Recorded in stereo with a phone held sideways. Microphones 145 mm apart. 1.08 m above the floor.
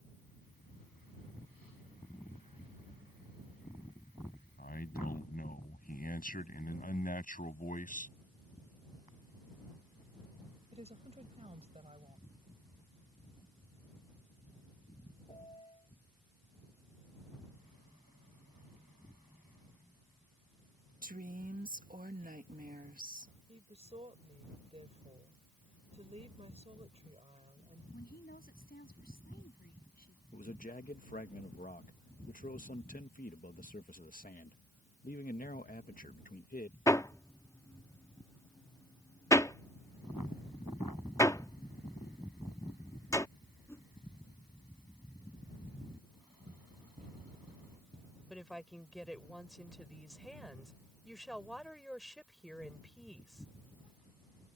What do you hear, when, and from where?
4.6 s a man speaking: 75° left (ahead or behind); by 8.2 s 55° left (ahead or behind)
10.7 s a woman speaking: 40° right (ahead or behind)
15.3 s a piano: 40° left (ahead or behind)
21.0 s a woman speaking: 65° right (ahead or behind)
23.5 s a woman speaking: 40° right (ahead or behind)
27.9 s a woman speaking: 80° left
30.3 s a man speaking: 65° left (ahead or behind)
36.9 s hammering: 20° left (ahead or behind)
43.7 s a whoosh: 15° left (ahead or behind)
46.5 s running footsteps: 50° right (ahead or behind)
48.3 s a woman speaking: 5° left (ahead or behind)